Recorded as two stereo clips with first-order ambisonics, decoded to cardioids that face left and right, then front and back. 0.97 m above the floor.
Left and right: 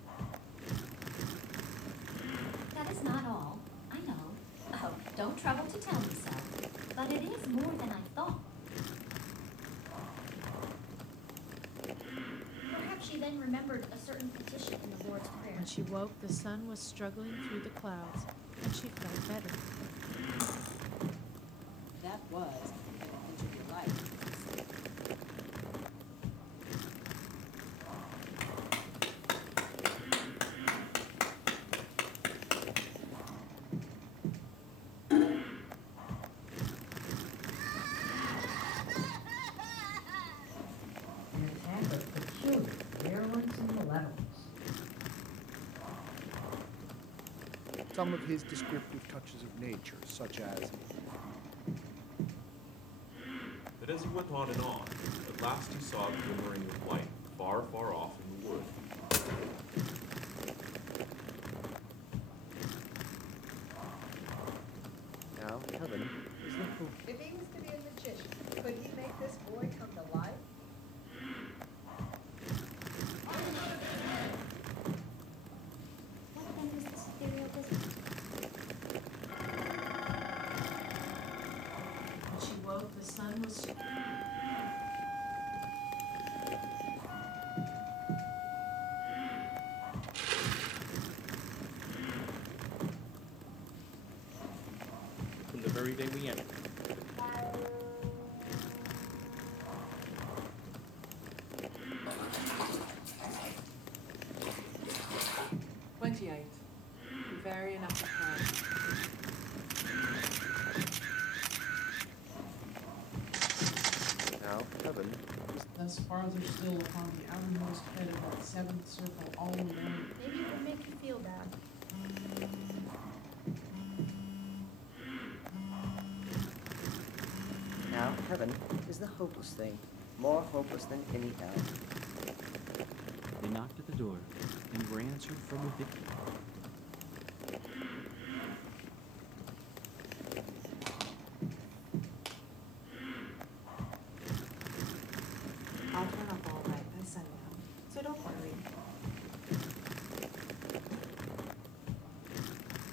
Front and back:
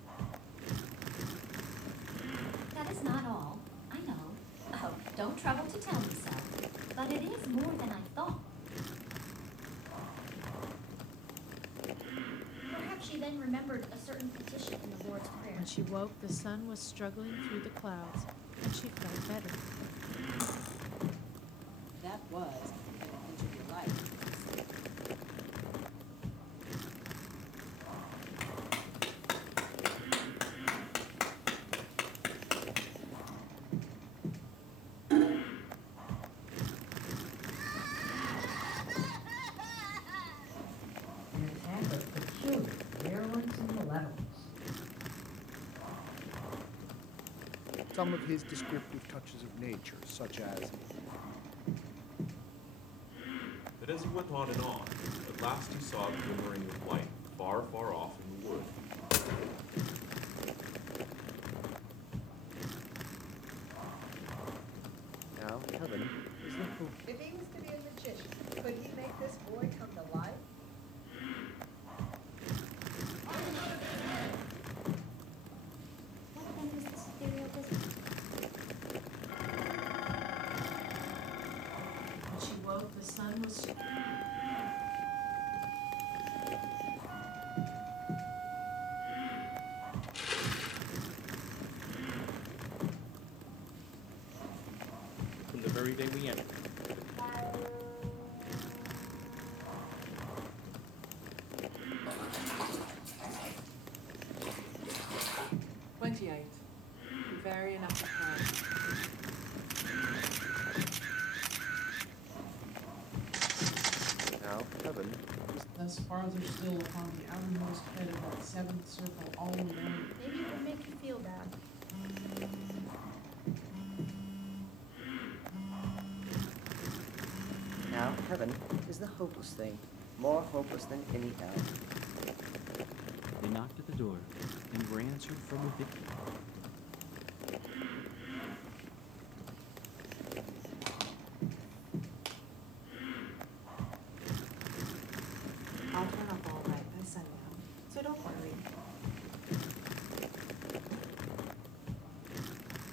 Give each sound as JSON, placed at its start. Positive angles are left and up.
{"t": 2.8, "sound": "a woman speaking", "azimuth_deg": 125, "distance_m": 6.0}
{"t": 12.7, "sound": "a woman speaking", "azimuth_deg": 100, "distance_m": 6.0}
{"t": 15.6, "sound": "a woman speaking", "azimuth_deg": 5, "distance_m": 0.7}
{"t": 20.4, "sound": "cutlery clinking", "azimuth_deg": 60, "distance_m": 0.7}
{"t": 22.0, "sound": "a woman speaking", "azimuth_deg": 120, "distance_m": 2.5}
{"t": 28.4, "sound": "a clap", "azimuth_deg": 65, "distance_m": 3.5}
{"t": 35.1, "sound": "hammering", "azimuth_deg": 140, "distance_m": 2.0}
{"t": 37.5, "sound": "crying", "azimuth_deg": -115, "distance_m": 2.0}
{"t": 41.3, "sound": "a man speaking", "azimuth_deg": 80, "distance_m": 5.5}
{"t": 47.9, "sound": "a man speaking", "azimuth_deg": -30, "distance_m": 0.5}
{"t": 53.8, "sound": "a man speaking", "azimuth_deg": 45, "distance_m": 4.0}
{"t": 59.1, "sound": "a gunshot", "azimuth_deg": 30, "distance_m": 1.2}
{"t": 65.4, "sound": "a man speaking", "azimuth_deg": 30, "distance_m": 0.6}
{"t": 67.1, "sound": "a woman speaking", "azimuth_deg": 145, "distance_m": 4.5}
{"t": 73.2, "sound": "a shout", "azimuth_deg": 115, "distance_m": 9.5}
{"t": 76.3, "sound": "a woman speaking", "azimuth_deg": 75, "distance_m": 2.5}
{"t": 79.3, "sound": "dishes clattering", "azimuth_deg": 30, "distance_m": 1.4}
{"t": 82.3, "sound": "a woman speaking", "azimuth_deg": 165, "distance_m": 8.5}
{"t": 83.8, "sound": "a flute", "azimuth_deg": -160, "distance_m": 4.5}
{"t": 87.1, "sound": "a flute", "azimuth_deg": 110, "distance_m": 0.6}
{"t": 90.0, "sound": "crushing", "azimuth_deg": -70, "distance_m": 1.1}
{"t": 95.5, "sound": "a man speaking", "azimuth_deg": 20, "distance_m": 1.2}
{"t": 97.2, "sound": "a flute", "azimuth_deg": 110, "distance_m": 8.0}
{"t": 102.1, "sound": "a splash", "azimuth_deg": 95, "distance_m": 7.5}
{"t": 106.0, "sound": "a woman speaking", "azimuth_deg": 180, "distance_m": 3.5}
{"t": 107.9, "sound": "a camera shutter", "azimuth_deg": -125, "distance_m": 0.6}
{"t": 114.4, "sound": "a man speaking", "azimuth_deg": 110, "distance_m": 0.9}
{"t": 115.8, "sound": "a woman speaking", "azimuth_deg": 110, "distance_m": 6.0}
{"t": 120.2, "sound": "a woman speaking", "azimuth_deg": -115, "distance_m": 2.5}
{"t": 121.9, "sound": "a phone buzzing", "azimuth_deg": 80, "distance_m": 5.5}
{"t": 127.9, "sound": "a man speaking", "azimuth_deg": 130, "distance_m": 1.5}
{"t": 133.4, "sound": "a man speaking", "azimuth_deg": -15, "distance_m": 0.6}
{"t": 140.8, "sound": "a crack", "azimuth_deg": 180, "distance_m": 2.5}
{"t": 145.9, "sound": "a woman speaking", "azimuth_deg": 160, "distance_m": 4.0}
{"t": 150.9, "sound": "a snare drum", "azimuth_deg": 145, "distance_m": 9.5}